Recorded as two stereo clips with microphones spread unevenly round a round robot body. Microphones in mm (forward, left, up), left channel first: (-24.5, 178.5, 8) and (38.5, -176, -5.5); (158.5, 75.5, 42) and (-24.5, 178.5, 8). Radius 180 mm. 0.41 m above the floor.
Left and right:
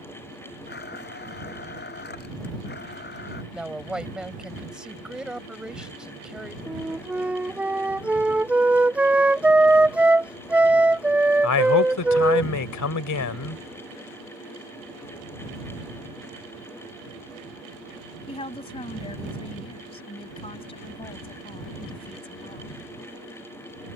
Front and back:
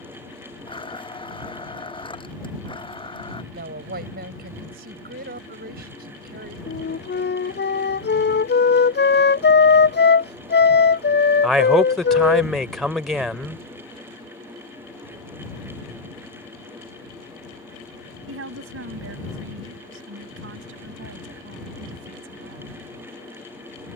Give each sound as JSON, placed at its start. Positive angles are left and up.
{"t": 0.7, "sound": "a blender", "azimuth_deg": 35}
{"t": 3.5, "sound": "a woman speaking", "azimuth_deg": -165}
{"t": 6.7, "sound": "a flute", "azimuth_deg": 5}
{"t": 11.4, "sound": "a man speaking", "azimuth_deg": 65}
{"t": 18.3, "sound": "a woman speaking", "azimuth_deg": 175}